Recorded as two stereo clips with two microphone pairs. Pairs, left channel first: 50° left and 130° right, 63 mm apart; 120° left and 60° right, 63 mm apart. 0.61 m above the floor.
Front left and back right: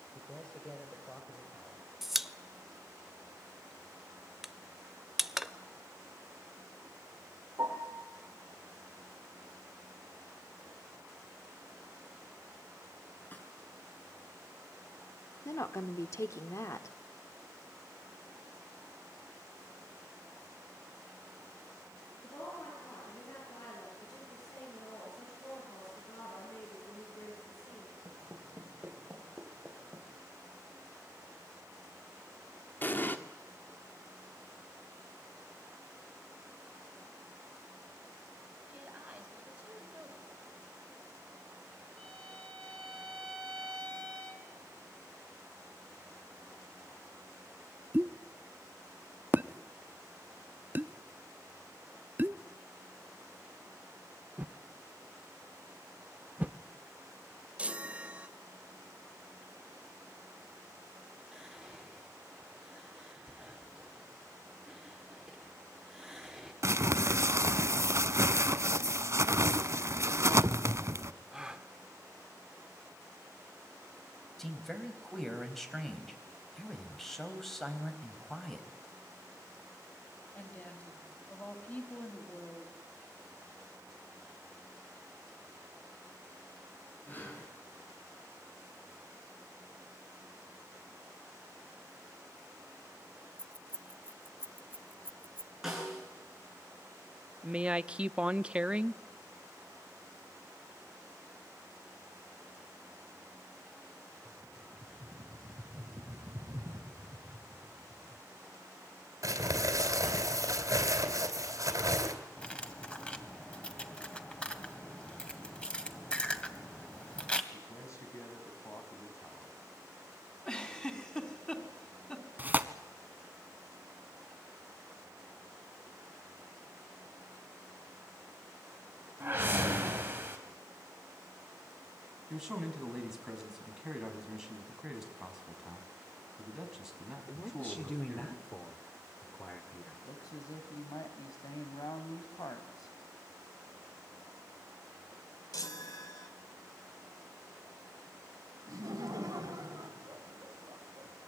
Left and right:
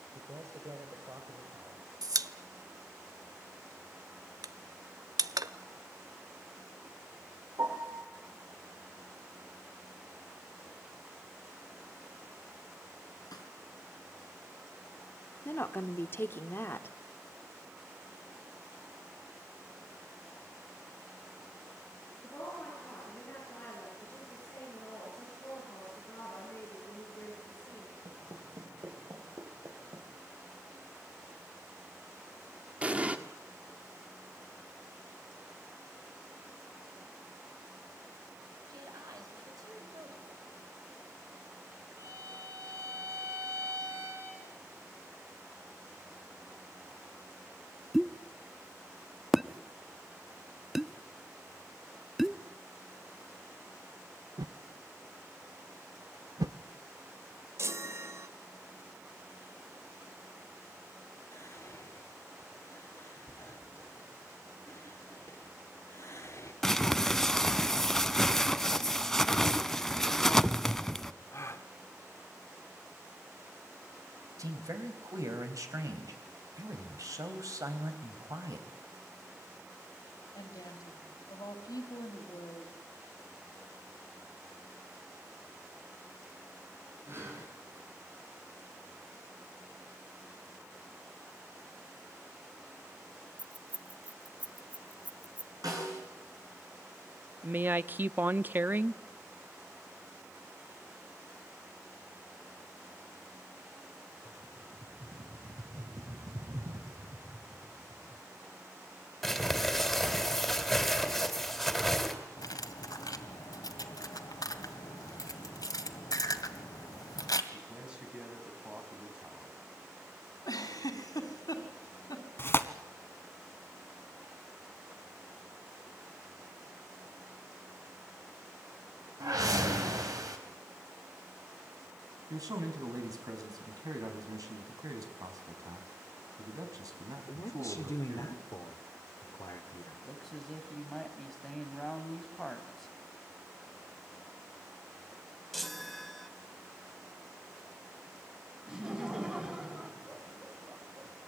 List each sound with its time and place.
0.1 s a man speaking: 25° right, 3 m
2.0 s a pop: 45° right, 0.8 m
7.6 s a piano: 80° right, 6 m
13.3 s a snare drum: 110° left, 5.5 m
15.4 s a woman speaking: 75° left, 1.5 m
22.2 s a woman speaking: 55° left, 10 m
28.1 s footsteps: 60° right, 7 m; by 30.1 s 45° right, 7 m
32.8 s an explosion: 5° left, 1.6 m
38.7 s a woman speaking: 60° right, 4.5 m
42.0 s a violin: 25° right, 5.5 m
47.9 s a pop: 145° right, 0.7 m
54.4 s a whoosh: 65° right, 0.6 m
57.6 s a chime: 70° right, 0.6 m
61.3 s whispering: 145° left, 1.8 m
66.6 s crumpling: 155° right, 0.8 m
71.3 s a gasp: 155° left, 1.4 m
74.4 s a man speaking: 35° right, 3.5 m
80.3 s a woman speaking: 115° left, 3.5 m
87.1 s breathing: 10° right, 5.5 m
93.4 s keys jangling: 110° right, 0.7 m
95.6 s a snare drum: 45° right, 10 m
97.4 s a woman speaking: 75° right, 0.6 m
104.2 s a rattle: 90° right, 3.5 m
109.2 s crumpling: 150° right, 2.5 m
112.4 s cutlery clinking: 125° left, 1.9 m
117.5 s a man speaking: 15° left, 5.5 m
120.5 s a giggle: 125° left, 3 m
122.4 s tearing paper: 170° left, 1.3 m
129.2 s a whoosh: 75° right, 3.5 m
132.3 s a man speaking: 45° right, 5 m
137.3 s a man speaking: 115° left, 2 m
140.0 s a man speaking: 40° left, 3 m
145.5 s a chime: 35° left, 1.4 m
148.7 s laughter: 135° right, 3.5 m